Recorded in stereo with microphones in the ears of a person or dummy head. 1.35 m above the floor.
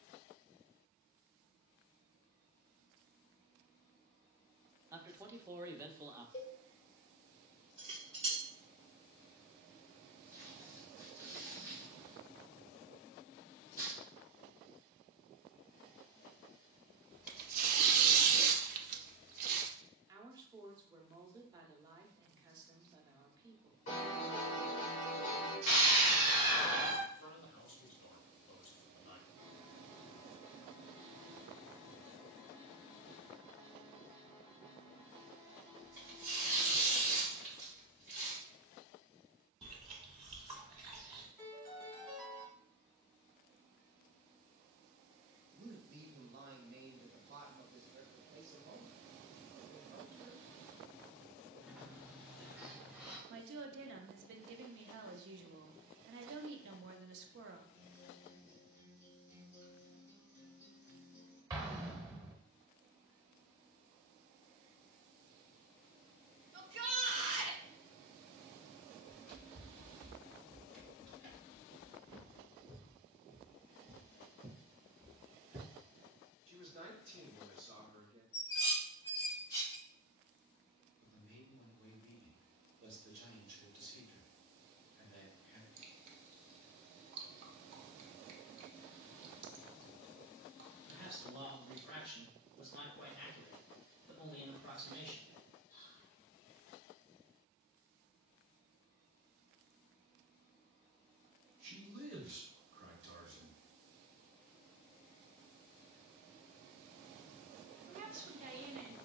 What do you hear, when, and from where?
4.9 s a man speaking: 15° right (ahead or behind), 0.6 m
6.3 s a cowbell: 25° left (ahead or behind), 0.8 m
7.8 s dishes clattering: 25° right (ahead or behind), 0.6 m
10.3 s tape being pulled: 25° left (ahead or behind), 2 m
17.1 s tearing paper: 55° right (ahead or behind), 0.6 m
20.1 s a woman speaking: 20° right (ahead or behind), 0.7 m
23.9 s a piano: 35° left (ahead or behind), 1.6 m
25.7 s a scream: 35° left (ahead or behind), 1.5 m
27.1 s a man speaking: 70° left (ahead or behind), 1.2 m
29.4 s a piano: 20° left (ahead or behind), 2 m
35.8 s tearing paper: 40° right (ahead or behind), 1.5 m
39.6 s chewing: 30° right (ahead or behind), 1.1 m
41.4 s a piano: 10° left (ahead or behind), 1.7 m
45.5 s a man speaking: 55° right (ahead or behind), 0.9 m
51.6 s a sliding door: centre (ahead or behind), 0.6 m
53.3 s a woman speaking: 65° right (ahead or behind), 0.6 m
57.7 s a guitar: 10° left (ahead or behind), 2 m
61.5 s an explosion: 25° right (ahead or behind), 0.9 m
66.5 s a shout: 80° right, 0.9 m
69.0 s running footsteps: 30° right (ahead or behind), 1.7 m; by 73.0 s 35° left (ahead or behind), 2.0 m
72.1 s footsteps: 45° left (ahead or behind), 1.9 m; by 75.7 s 15° left (ahead or behind), 2.5 m
76.5 s a man speaking: 30° right (ahead or behind), 1.4 m
78.3 s dishes clattering: 20° left (ahead or behind), 1.1 m
81.0 s a man speaking: 55° right (ahead or behind), 1.5 m
85.8 s dripping: 45° right (ahead or behind), 0.7 m
90.9 s a man speaking: 70° left (ahead or behind), 2.0 m
95.7 s whispering: 40° left (ahead or behind), 0.6 m
101.6 s a man speaking: 65° right (ahead or behind), 1.5 m
107.9 s a woman speaking: 40° right (ahead or behind), 0.7 m